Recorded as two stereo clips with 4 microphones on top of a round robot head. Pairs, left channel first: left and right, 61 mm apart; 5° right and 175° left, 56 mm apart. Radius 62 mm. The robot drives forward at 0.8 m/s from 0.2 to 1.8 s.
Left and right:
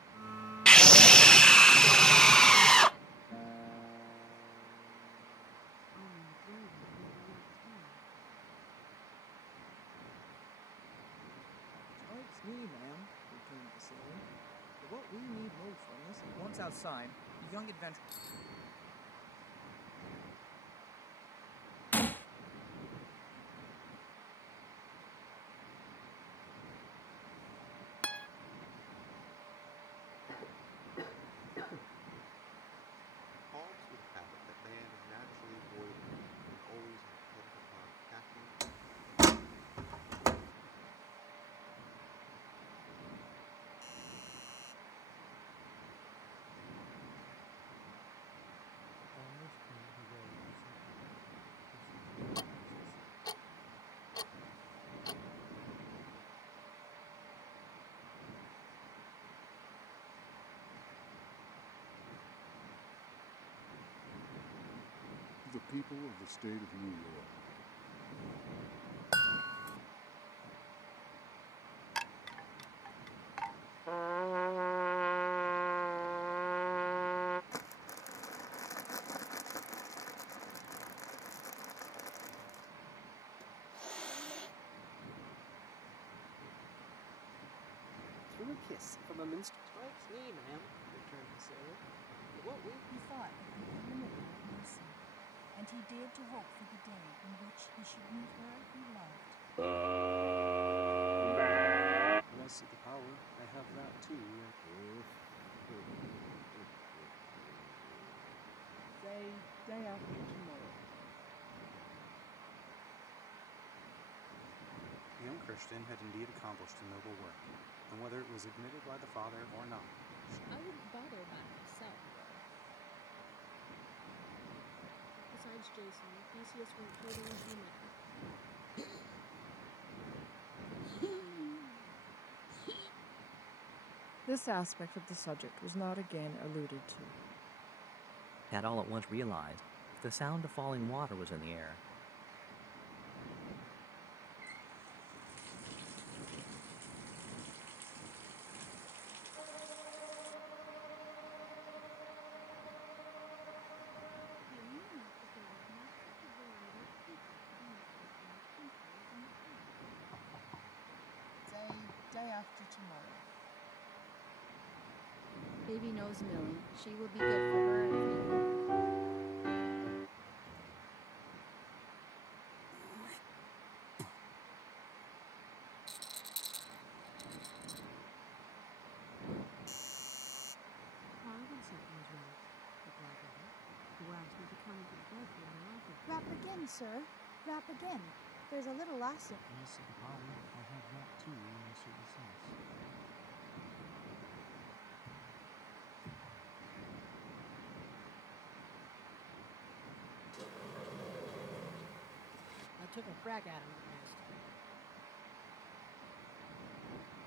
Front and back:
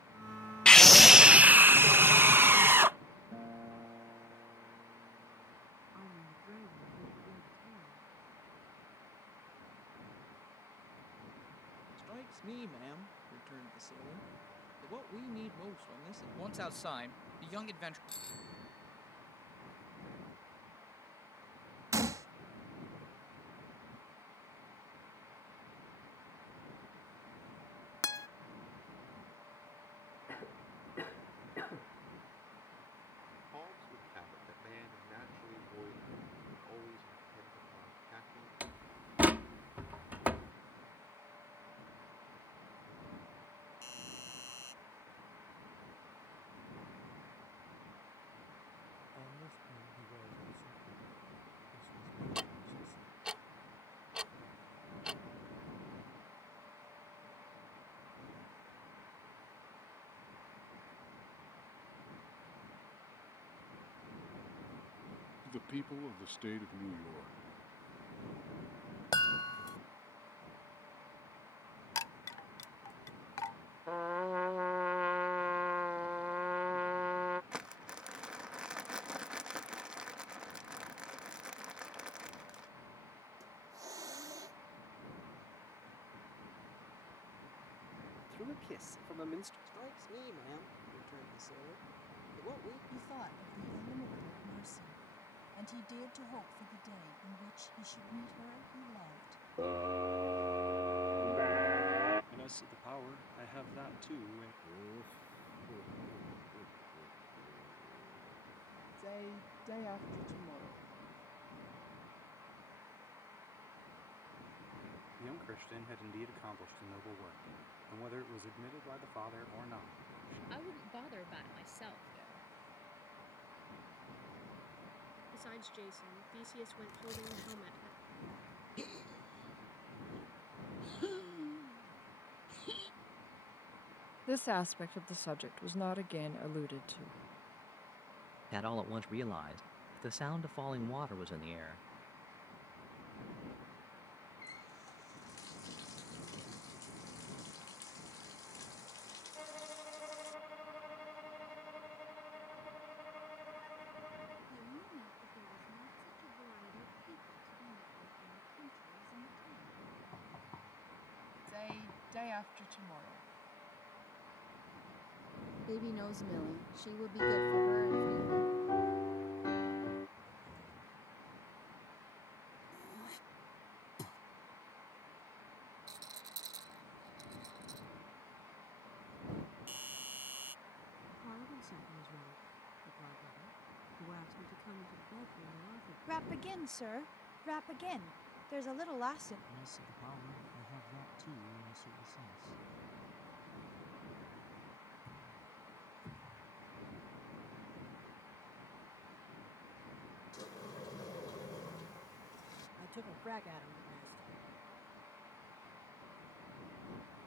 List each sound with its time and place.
0.7 s a scream: 35° left; by 3.0 s 165° left
3.3 s a guitar: 150° left
5.9 s a woman speaking: 115° left
12.0 s a woman speaking: 95° left
16.4 s a man speaking: 80° left
18.1 s a bicycle bell: 75° left
21.9 s a gunshot: 150° left
28.0 s a guitar: 20° left
30.3 s a cough: 50° left
33.5 s a man speaking: 110° right
38.6 s a door slam: 115° right
43.8 s a doorbell: 40° left
49.1 s a man speaking: 40° left
52.4 s ticking: 100° left
65.5 s a man speaking: 60° left
69.1 s a chime: 35° right
72.0 s a chime: 10° left
73.9 s a trumpet: 145° left
77.5 s crumpling: 105° left
83.4 s a hiss: 165° left
88.2 s a man speaking: 90° right
89.7 s a woman speaking: 10° right
92.9 s a woman speaking: 30° right
99.6 s a scream: 145° right
102.3 s a man speaking: 65° left
104.6 s laughter: 60° left
109.0 s a woman speaking: 20° left
115.2 s a man speaking: 120° right
120.5 s a woman speaking: 90° left
125.3 s a woman speaking: 80° left
126.9 s tearing paper: 40° right
128.8 s a gasp: 70° left
134.3 s a woman speaking: 45° left
138.5 s a man speaking: 115° right
144.4 s a running tap: 30° right
149.3 s a violin: 70° left
154.5 s a woman speaking: 15° left
160.1 s knocking: 35° left
161.5 s a woman speaking: 110° left
165.7 s a woman speaking: straight ahead
167.2 s a piano: 10° left
170.2 s a cupboard door: 50° right
172.7 s throat clearing: 30° right
175.9 s a rattle: 175° left
179.7 s a doorbell: 125° left
181.2 s a woman speaking: 35° right
186.1 s a woman speaking: 75° left
189.5 s a man speaking: 5° left
195.1 s a thud: 130° left
200.3 s a sliding door: straight ahead
202.8 s a man speaking: 145° right